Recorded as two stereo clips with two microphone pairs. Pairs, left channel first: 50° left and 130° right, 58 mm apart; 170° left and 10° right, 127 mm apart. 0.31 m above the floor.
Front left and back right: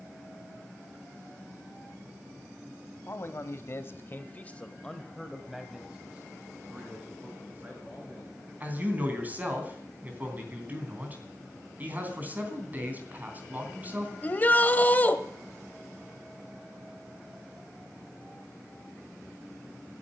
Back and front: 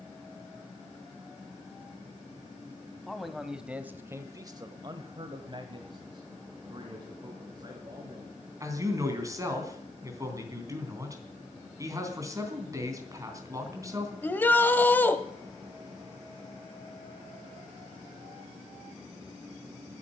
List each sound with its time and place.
3.1 s a man speaking: 80° left, 1.5 m; by 8.5 s 65° right, 3.5 m
8.6 s a man speaking: 75° right, 3.5 m
14.2 s a shout: 100° left, 1.2 m